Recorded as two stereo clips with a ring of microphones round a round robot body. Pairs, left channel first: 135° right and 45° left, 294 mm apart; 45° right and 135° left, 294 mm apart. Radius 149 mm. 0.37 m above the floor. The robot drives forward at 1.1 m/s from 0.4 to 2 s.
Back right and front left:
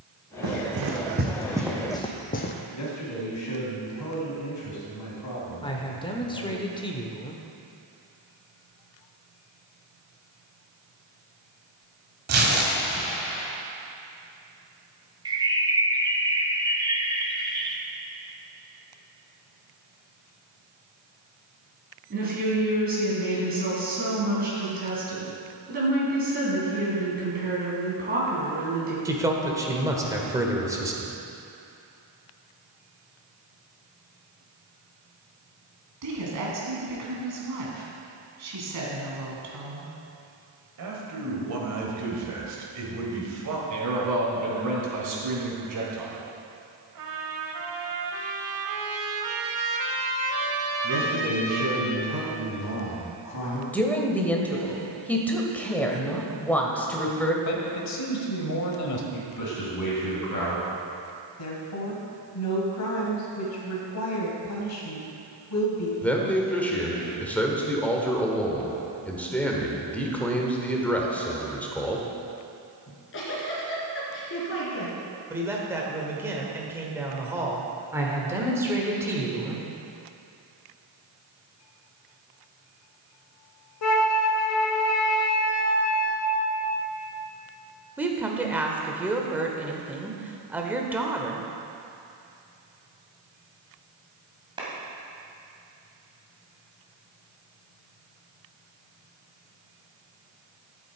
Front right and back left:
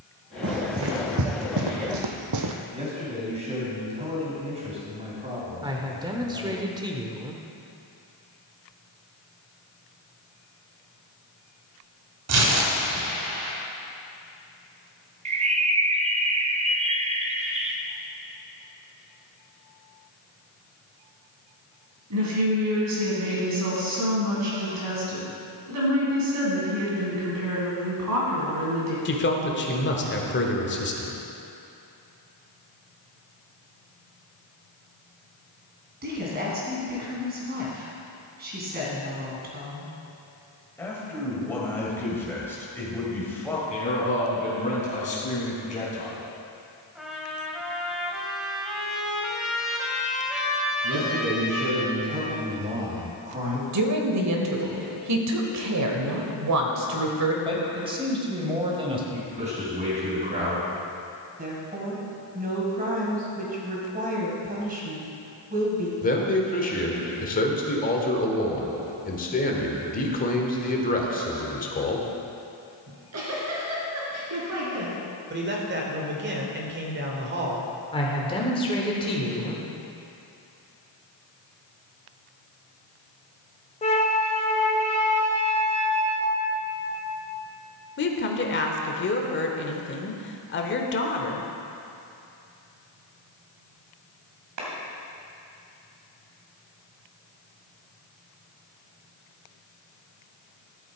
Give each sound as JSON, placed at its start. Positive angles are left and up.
{"t": 0.4, "sound": "running footsteps", "azimuth_deg": 80, "distance_m": 2.0}
{"t": 2.7, "sound": "a man speaking", "azimuth_deg": -155, "distance_m": 3.0}
{"t": 5.6, "sound": "a man speaking", "azimuth_deg": -175, "distance_m": 0.9}
{"t": 12.3, "sound": "tearing paper", "azimuth_deg": 100, "distance_m": 1.4}
{"t": 15.2, "sound": "a bird", "azimuth_deg": 100, "distance_m": 0.6}
{"t": 22.1, "sound": "a woman speaking", "azimuth_deg": 105, "distance_m": 4.0}
{"t": 29.1, "sound": "a man speaking", "azimuth_deg": -30, "distance_m": 1.3}
{"t": 36.0, "sound": "a woman speaking", "azimuth_deg": 75, "distance_m": 3.0}
{"t": 40.8, "sound": "a man speaking", "azimuth_deg": 35, "distance_m": 2.5}
{"t": 43.7, "sound": "a man speaking", "azimuth_deg": 20, "distance_m": 3.5}
{"t": 47.0, "sound": "a trumpet", "azimuth_deg": 45, "distance_m": 1.6}
{"t": 50.8, "sound": "a man speaking", "azimuth_deg": 80, "distance_m": 3.5}
{"t": 52.3, "sound": "a man speaking", "azimuth_deg": -160, "distance_m": 3.0}
{"t": 53.7, "sound": "a woman speaking", "azimuth_deg": 140, "distance_m": 1.4}
{"t": 57.5, "sound": "a man speaking", "azimuth_deg": -155, "distance_m": 1.5}
{"t": 59.1, "sound": "a man speaking", "azimuth_deg": -165, "distance_m": 3.0}
{"t": 61.4, "sound": "a woman speaking", "azimuth_deg": -165, "distance_m": 2.5}
{"t": 66.0, "sound": "a man speaking", "azimuth_deg": -55, "distance_m": 1.3}
{"t": 72.9, "sound": "a giggle", "azimuth_deg": 175, "distance_m": 2.5}
{"t": 75.3, "sound": "a man speaking", "azimuth_deg": 120, "distance_m": 1.6}
{"t": 77.9, "sound": "a man speaking", "azimuth_deg": -15, "distance_m": 1.4}
{"t": 83.8, "sound": "a flute", "azimuth_deg": -110, "distance_m": 0.8}
{"t": 88.0, "sound": "a woman speaking", "azimuth_deg": -35, "distance_m": 1.1}
{"t": 94.6, "sound": "a clap", "azimuth_deg": 120, "distance_m": 2.5}